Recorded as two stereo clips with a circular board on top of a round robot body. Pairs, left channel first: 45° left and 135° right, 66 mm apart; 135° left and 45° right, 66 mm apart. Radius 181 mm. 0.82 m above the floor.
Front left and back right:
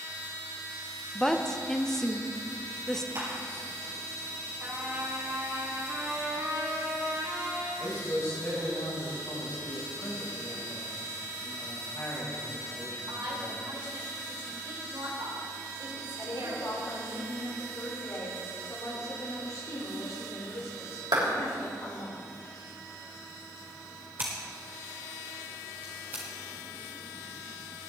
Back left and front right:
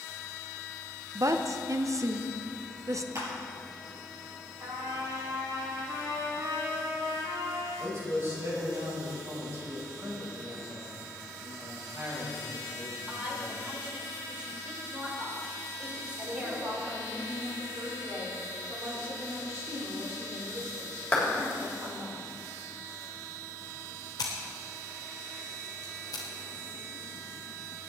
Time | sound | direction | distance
1.1 | a woman speaking | 35° right | 0.9 m
3.1 | crushing | 90° right | 4.5 m
4.6 | a trumpet | 75° right | 5.5 m
7.8 | a man speaking | 5° left | 5 m
13.1 | a woman speaking | 120° right | 3.5 m
16.2 | a woman speaking | 5° left | 3.5 m
21.1 | a clap | 150° right | 3.5 m
24.2 | scissors | 160° left | 0.7 m